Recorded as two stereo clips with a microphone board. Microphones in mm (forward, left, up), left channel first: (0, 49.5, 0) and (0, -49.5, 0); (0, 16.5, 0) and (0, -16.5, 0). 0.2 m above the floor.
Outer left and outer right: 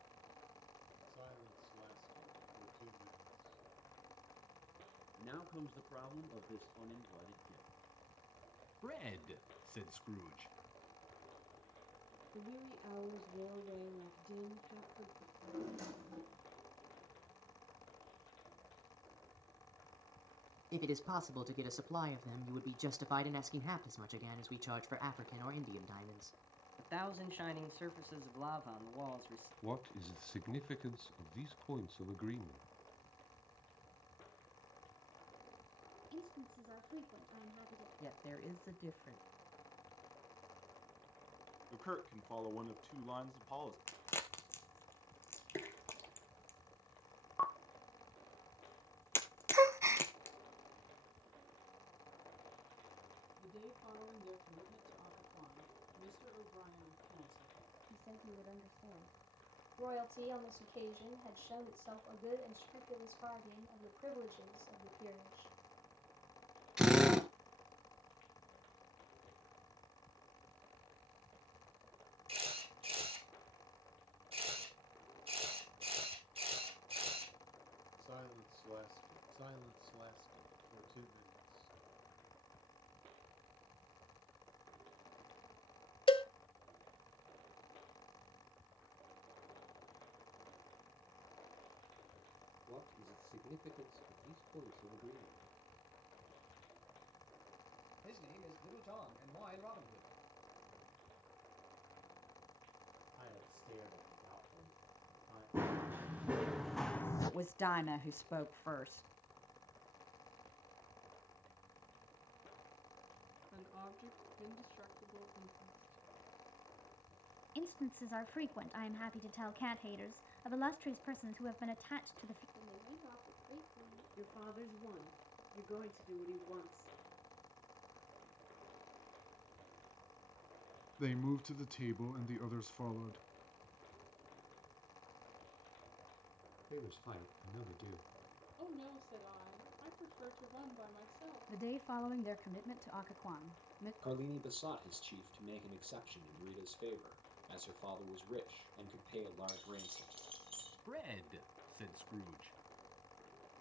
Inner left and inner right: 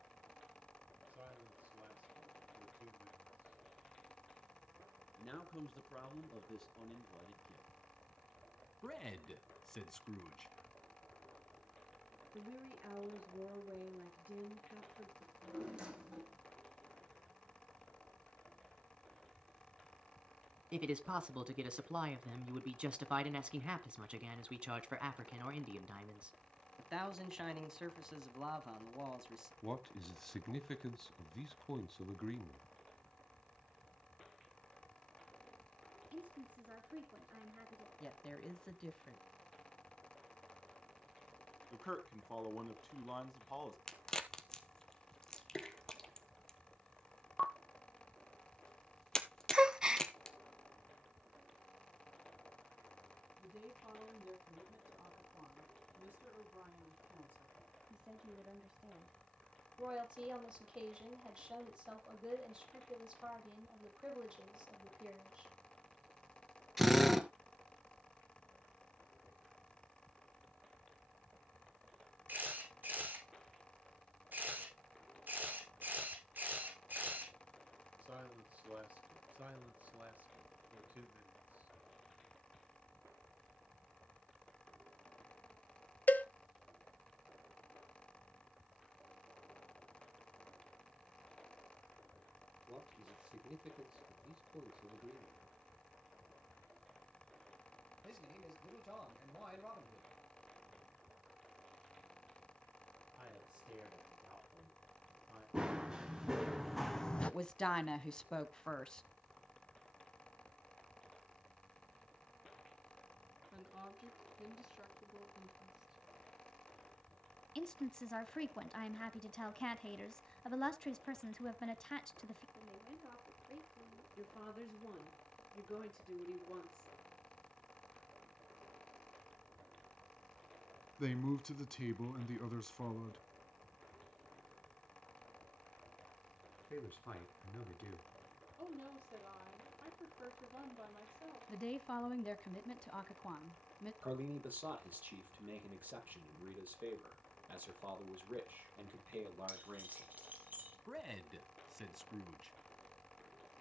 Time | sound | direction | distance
1.1 | a man speaking | 50° right (ahead or behind) | 5 m
5.2 | a man speaking | 20° left (ahead or behind) | 2.5 m
8.8 | a man speaking | 10° left (ahead or behind) | 1.5 m
12.3 | a woman speaking | 60° right (ahead or behind) | 4 m
15.2 | a drawer | 30° right (ahead or behind) | 5.5 m
20.7 | a man speaking | 40° right (ahead or behind) | 1.7 m
26.8 | a man speaking | 20° right (ahead or behind) | 1.6 m
29.6 | a man speaking | 10° left (ahead or behind) | 1.1 m
36.1 | a woman speaking | 55° right (ahead or behind) | 2.5 m
38.0 | a woman speaking | 20° left (ahead or behind) | 1.0 m
41.7 | a man speaking | centre (ahead or behind) | 1.4 m
43.9 | a crack | 25° left (ahead or behind) | 1.6 m
49.5 | a gasp | 30° right (ahead or behind) | 0.7 m
53.4 | a woman speaking | 70° right (ahead or behind) | 7.5 m
57.9 | a woman speaking | 30° right (ahead or behind) | 1.5 m
59.8 | a woman speaking | 25° right (ahead or behind) | 6.5 m
66.8 | a drill | 5° right (ahead or behind) | 1.8 m
72.3 | a camera shutter | 70° right (ahead or behind) | 5.5 m
78.0 | a man speaking | 40° right (ahead or behind) | 7.5 m
79.3 | a man speaking | 55° right (ahead or behind) | 3 m
86.1 | a cowbell | 60° left (ahead or behind) | 0.7 m
92.7 | a man speaking | 25° right (ahead or behind) | 5 m
98.0 | a man speaking | 10° left (ahead or behind) | 3.5 m
103.1 | a man speaking | 45° right (ahead or behind) | 6.5 m
105.5 | running footsteps | 25° right (ahead or behind) | 2.5 m
107.2 | a woman speaking | 25° left (ahead or behind) | 1.1 m
113.5 | a woman speaking | 20° right (ahead or behind) | 2.5 m
117.5 | a woman speaking | 20° left (ahead or behind) | 1.1 m
122.5 | a woman speaking | 45° right (ahead or behind) | 4.5 m
124.2 | a woman speaking | 25° left (ahead or behind) | 3 m
131.0 | a man speaking | 10° left (ahead or behind) | 1.3 m
136.7 | a man speaking | 60° left (ahead or behind) | 3 m
138.6 | a woman speaking | 65° right (ahead or behind) | 6 m
141.5 | a woman speaking | 25° left (ahead or behind) | 1.1 m
144.0 | a man speaking | 65° right (ahead or behind) | 4.5 m
149.5 | keys jangling | 65° right (ahead or behind) | 4 m
150.9 | a man speaking | 15° right (ahead or behind) | 1.3 m